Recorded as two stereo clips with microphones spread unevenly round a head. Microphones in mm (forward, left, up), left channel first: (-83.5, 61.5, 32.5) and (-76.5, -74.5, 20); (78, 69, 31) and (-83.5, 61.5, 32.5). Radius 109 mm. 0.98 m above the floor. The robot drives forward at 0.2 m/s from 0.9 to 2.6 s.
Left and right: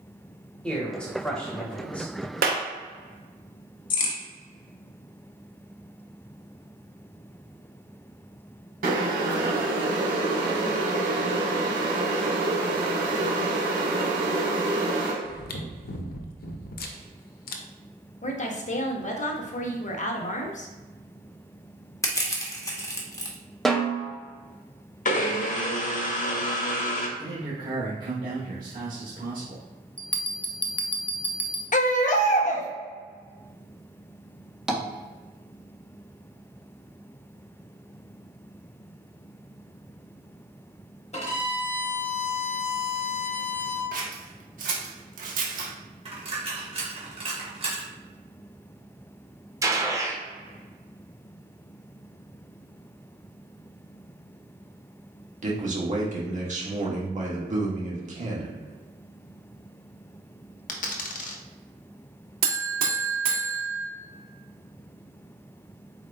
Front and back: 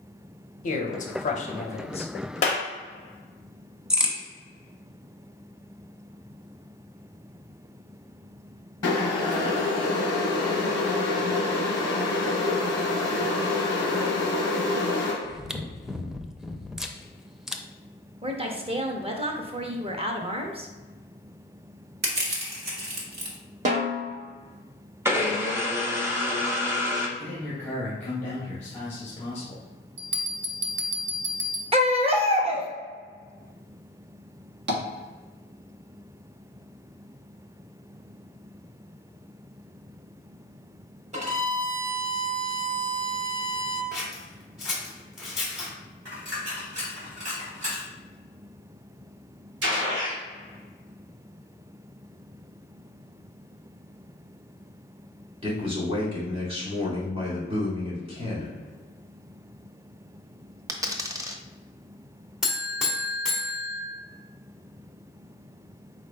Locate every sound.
0.6 s a man speaking: 5° left, 0.9 m; by 2.1 s 10° left, 0.8 m
2.4 s a clap: 60° right, 0.9 m
3.9 s a crack: 100° left, 1.2 m
8.8 s boiling: 70° right, 1.3 m
15.2 s chewing: 95° left, 0.5 m
18.2 s a woman speaking: 125° left, 1.0 m
22.0 s crushing: 160° left, 1.3 m
23.6 s a snare drum: 175° left, 0.9 m
25.1 s a blender: 110° left, 1.1 m
27.2 s a man speaking: 70° right, 1.3 m
30.0 s a bell: 175° left, 0.9 m
31.7 s a baby crying: 130° left, 1.0 m
34.7 s tapping: 170° right, 1.3 m
41.1 s a violin: 135° left, 1.5 m
43.9 s scissors: 90° right, 1.2 m
46.0 s a dropped coin: 135° right, 1.7 m
49.6 s a gunshot: 155° right, 1.0 m
55.4 s a man speaking: 115° right, 1.6 m
60.7 s a dropped coin: 110° left, 0.8 m
62.4 s a buzzer: 90° right, 1.5 m